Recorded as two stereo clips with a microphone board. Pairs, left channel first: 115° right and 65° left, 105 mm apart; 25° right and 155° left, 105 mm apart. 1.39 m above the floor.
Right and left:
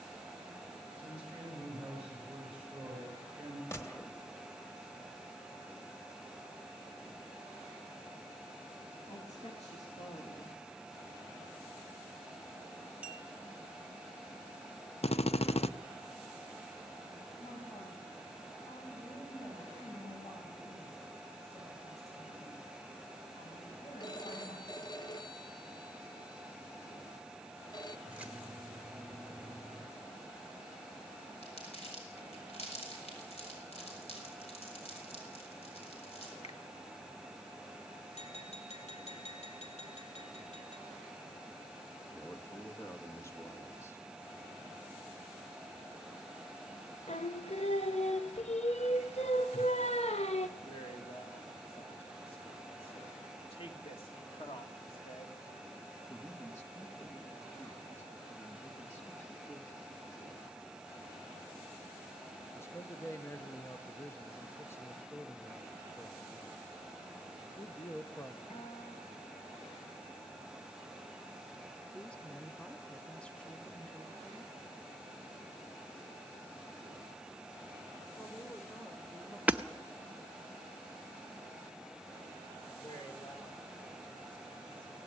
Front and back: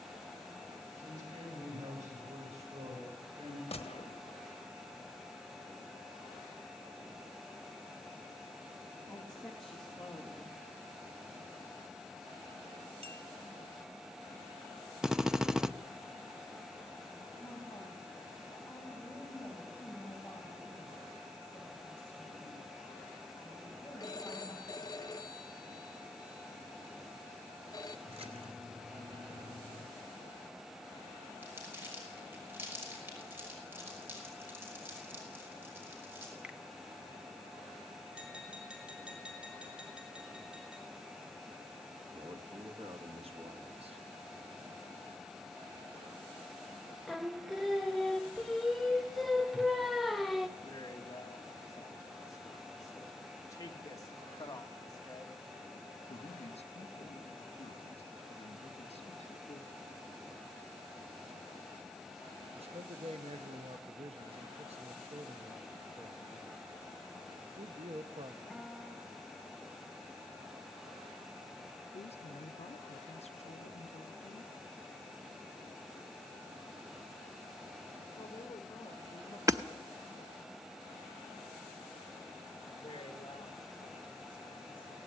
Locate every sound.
1.0 s a man speaking: 155° left, 6.5 m
3.7 s a gunshot: 45° right, 1.6 m
9.1 s a woman speaking: 105° right, 2.5 m
13.0 s a clink: 140° left, 1.6 m
15.0 s a drill: 120° right, 0.6 m
17.4 s a woman speaking: 100° right, 10 m
24.0 s a phone ringing: 70° right, 0.8 m
28.1 s a splash: 145° left, 2.5 m
31.4 s crumpling: 130° right, 5.5 m
36.4 s a finger snap: 120° right, 0.9 m
38.1 s tapping: 120° right, 3.5 m
42.1 s a man speaking: 175° right, 1.8 m
47.1 s singing: 115° right, 0.9 m
50.6 s a man speaking: 80° right, 2 m
56.1 s a man speaking: 40° right, 2 m
62.5 s a man speaking: straight behind, 0.9 m
68.5 s a guitar: 115° right, 1.2 m
71.9 s a woman speaking: 30° right, 0.5 m
78.2 s a woman speaking: 60° right, 2 m
79.5 s hammering: 135° left, 0.7 m
82.8 s a man speaking: 65° right, 1.9 m